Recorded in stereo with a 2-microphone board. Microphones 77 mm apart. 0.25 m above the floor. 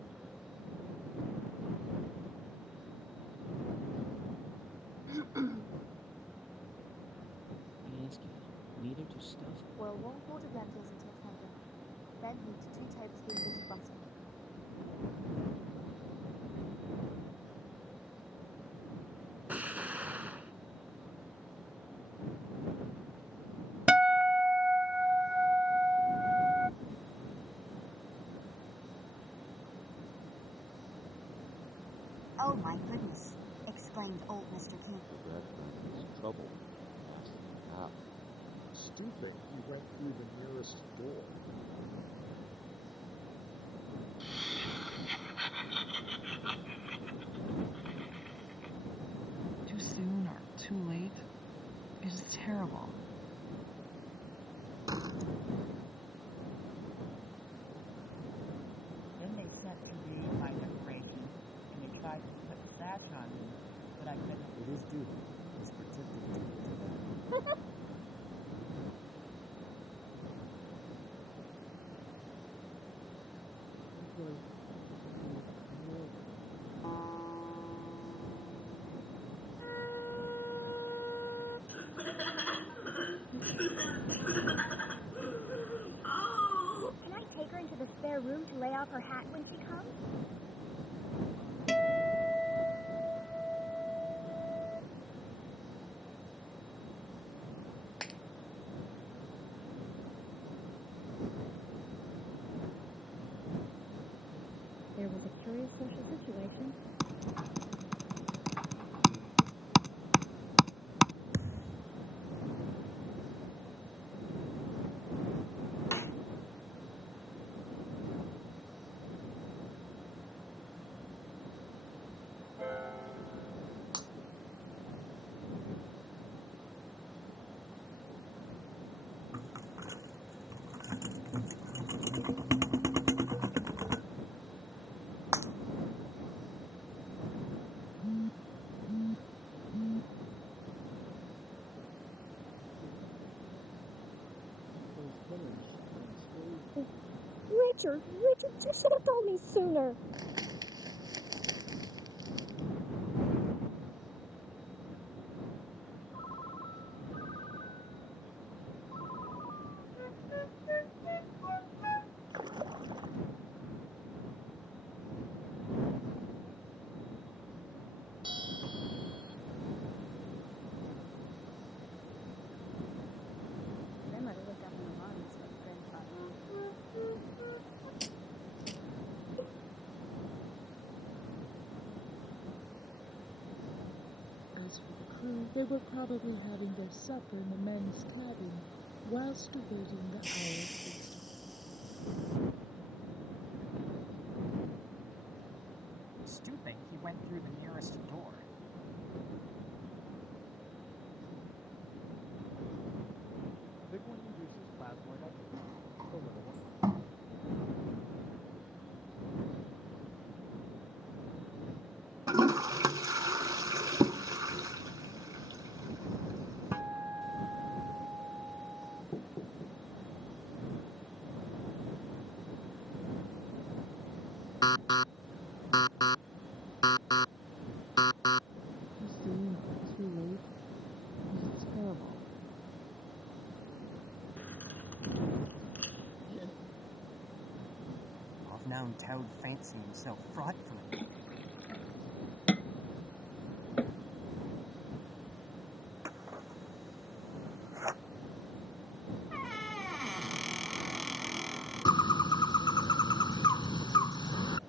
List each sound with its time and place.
5.1 s throat clearing: 40° right (ahead or behind)
7.9 s a man speaking: centre (ahead or behind)
9.8 s a woman speaking: 40° left (ahead or behind)
13.3 s a bicycle bell: 85° right
19.5 s an explosion: 20° right (ahead or behind)
23.9 s a guitar: 15° right (ahead or behind)
32.4 s a woman speaking: 40° right (ahead or behind)
35.1 s a man speaking: 80° right
38.7 s a man speaking: 65° left (ahead or behind)
44.2 s laughter: 5° left (ahead or behind)
49.7 s a woman speaking: 10° right (ahead or behind)
54.9 s a door slam: 55° right (ahead or behind)
59.2 s a woman speaking: 25° left (ahead or behind)
64.6 s a man speaking: 35° right (ahead or behind)
67.3 s a giggle: 65° right (ahead or behind)
73.9 s a woman speaking: 70° left (ahead or behind)
76.8 s a guitar: 50° left (ahead or behind)
79.6 s a violin: 25° left (ahead or behind)
81.7 s laughter: 15° left (ahead or behind)
87.0 s a woman speaking: 25° left (ahead or behind)
91.7 s a guitar: centre (ahead or behind)
98.0 s breaking glass: 10° left (ahead or behind)
105.0 s a woman speaking: 20° right (ahead or behind)
107.0 s typing on a keyboard: 5° right (ahead or behind)
111.3 s a thud: 35° right (ahead or behind)
115.9 s a snare drum: 30° left (ahead or behind)
122.6 s a piano: 25° right (ahead or behind)
123.9 s breaking glass: 60° right (ahead or behind)
129.3 s a rattle: 40° right (ahead or behind)
135.3 s breaking glass: 35° right (ahead or behind)
138.0 s a phone buzzing: 65° left (ahead or behind)
144.9 s a man speaking: 70° right (ahead or behind)
146.8 s a woman speaking: 30° right (ahead or behind)
150.1 s crumpling: 55° right (ahead or behind)
156.1 s a ringtone: 80° left
159.9 s a flute: 40° left (ahead or behind)
162.3 s a splash: 65° right (ahead or behind)
168.2 s a bell: 85° right
174.1 s a woman speaking: 40° left (ahead or behind)
176.1 s a flute: 80° left
178.0 s a dropped coin: 10° left (ahead or behind)
179.4 s a cowbell: 25° left (ahead or behind)
184.6 s a woman speaking: 65° left (ahead or behind)
190.2 s a hiss: 5° right (ahead or behind)
196.3 s a man speaking: 40° right (ahead or behind)
203.9 s a man speaking: 15° left (ahead or behind)
205.5 s a sliding door: 50° right (ahead or behind)
212.3 s a toilet flushing: 55° right (ahead or behind)
216.7 s a guitar: 30° right (ahead or behind)
219.1 s knocking: 60° left (ahead or behind)
224.6 s an alarm: 60° left (ahead or behind)
228.9 s a woman speaking: 85° right
234.4 s keys jangling: 20° left (ahead or behind)
236.2 s laughter: 5° right (ahead or behind)
238.5 s a man speaking: 45° right (ahead or behind)
240.9 s a clink: 15° left (ahead or behind)
246.1 s scissors: 40° right (ahead or behind)
249.3 s a squeak: 10° left (ahead or behind)
251.8 s a bird: 70° left (ahead or behind)